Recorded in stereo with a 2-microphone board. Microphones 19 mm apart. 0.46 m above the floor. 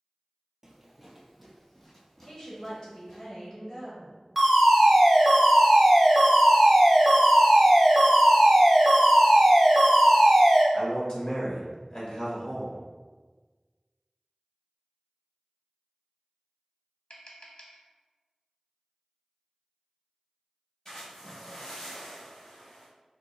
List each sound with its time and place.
0.6 s footsteps: 20° right (ahead or behind), 0.6 m; by 3.3 s 20° left (ahead or behind), 2 m
2.3 s a woman speaking: 40° left (ahead or behind), 1.7 m
4.3 s a fire alarm: centre (ahead or behind), 1.7 m
10.7 s a man speaking: 40° left (ahead or behind), 1.8 m
17.1 s tapping: 70° left (ahead or behind), 0.6 m
20.9 s a splash: 20° left (ahead or behind), 2.0 m